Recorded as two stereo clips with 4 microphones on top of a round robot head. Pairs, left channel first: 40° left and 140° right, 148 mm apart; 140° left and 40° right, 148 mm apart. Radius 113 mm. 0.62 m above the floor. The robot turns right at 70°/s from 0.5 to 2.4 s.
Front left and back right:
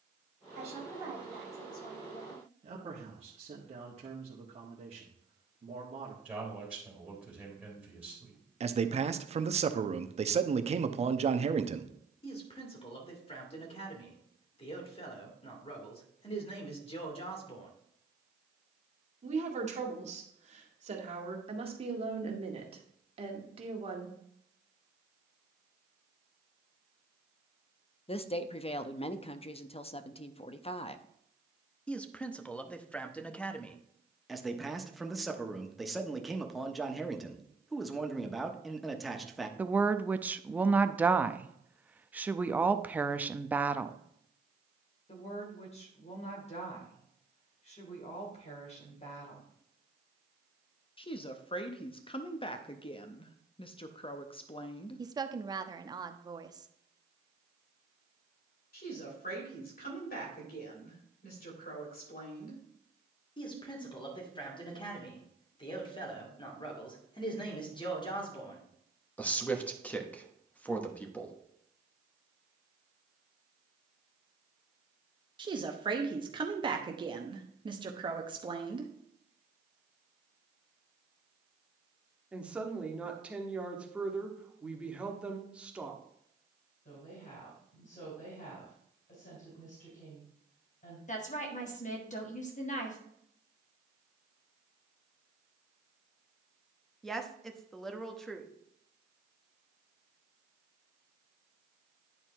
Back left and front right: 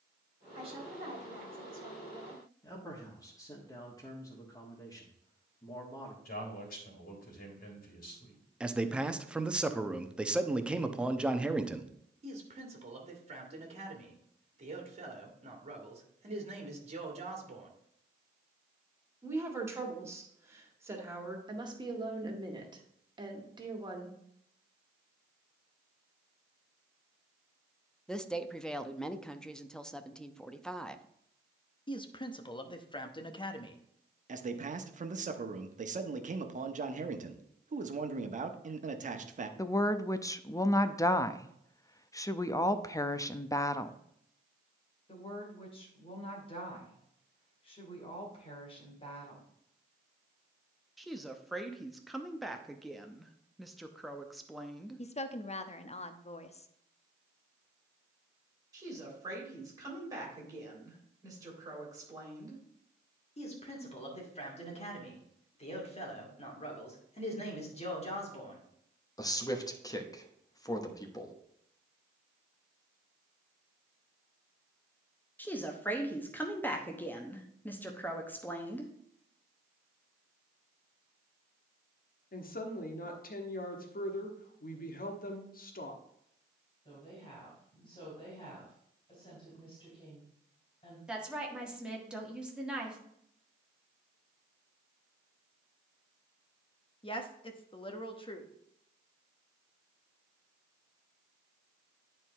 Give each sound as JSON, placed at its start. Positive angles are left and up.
{"t": 0.6, "sound": "a woman speaking", "azimuth_deg": -100, "distance_m": 3.5}
{"t": 2.6, "sound": "a man speaking", "azimuth_deg": -165, "distance_m": 1.4}
{"t": 6.2, "sound": "a man speaking", "azimuth_deg": 145, "distance_m": 3.0}
{"t": 8.6, "sound": "a man speaking", "azimuth_deg": -125, "distance_m": 0.8}
{"t": 12.2, "sound": "a man speaking", "azimuth_deg": -5, "distance_m": 1.9}
{"t": 19.2, "sound": "a woman speaking", "azimuth_deg": -110, "distance_m": 2.0}
{"t": 21.5, "sound": "a woman speaking", "azimuth_deg": -95, "distance_m": 1.7}
{"t": 28.1, "sound": "a woman speaking", "azimuth_deg": 55, "distance_m": 0.7}
{"t": 31.9, "sound": "a man speaking", "azimuth_deg": 120, "distance_m": 0.9}
{"t": 34.3, "sound": "a man speaking", "azimuth_deg": -50, "distance_m": 1.0}
{"t": 39.6, "sound": "a woman speaking", "azimuth_deg": 160, "distance_m": 0.6}
{"t": 45.1, "sound": "a woman speaking", "azimuth_deg": 85, "distance_m": 2.5}
{"t": 51.0, "sound": "a woman speaking", "azimuth_deg": 50, "distance_m": 0.7}
{"t": 55.0, "sound": "a woman speaking", "azimuth_deg": 165, "distance_m": 0.8}
{"t": 58.7, "sound": "a woman speaking", "azimuth_deg": 25, "distance_m": 3.5}
{"t": 63.4, "sound": "a man speaking", "azimuth_deg": 95, "distance_m": 2.5}
{"t": 69.2, "sound": "a man speaking", "azimuth_deg": 110, "distance_m": 1.2}
{"t": 75.4, "sound": "a woman speaking", "azimuth_deg": -155, "distance_m": 1.0}
{"t": 82.3, "sound": "a woman speaking", "azimuth_deg": 140, "distance_m": 1.3}
{"t": 86.8, "sound": "a woman speaking", "azimuth_deg": 80, "distance_m": 3.5}
{"t": 91.1, "sound": "a woman speaking", "azimuth_deg": 40, "distance_m": 1.8}
{"t": 97.0, "sound": "a woman speaking", "azimuth_deg": 130, "distance_m": 1.1}